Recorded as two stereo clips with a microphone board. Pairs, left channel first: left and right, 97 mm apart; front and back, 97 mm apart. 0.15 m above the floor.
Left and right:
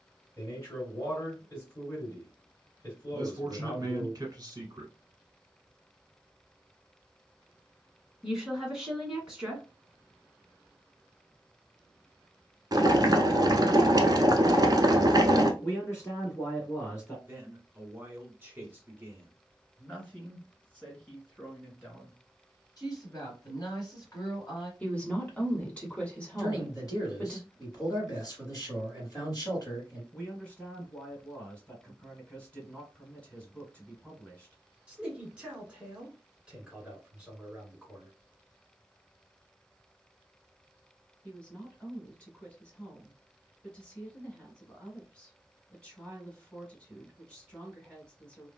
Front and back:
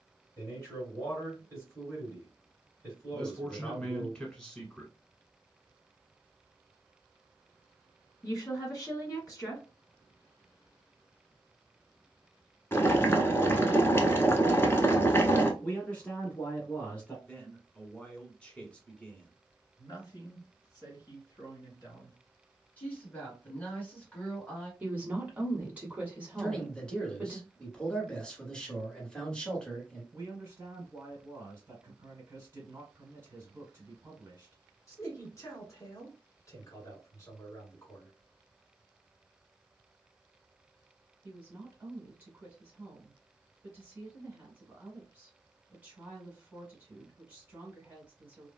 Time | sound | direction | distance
0.4 | a man speaking | 40° left | 2 m
3.1 | a man speaking | 80° right | 1.3 m
8.2 | a woman speaking | 10° right | 1.6 m
12.7 | boiling | 60° right | 0.6 m
15.6 | a man speaking | 65° left | 1.9 m
17.3 | a man speaking | 60° right | 1.1 m
19.8 | a man speaking | 25° left | 2 m
22.8 | a woman speaking | 65° left | 2.0 m
24.8 | a woman speaking | 140° left | 1.0 m
26.4 | a man speaking | 75° left | 1.6 m
30.1 | a man speaking | 155° left | 1.4 m
34.9 | a man speaking | 20° right | 1.2 m
41.2 | a woman speaking | 150° left | 1.7 m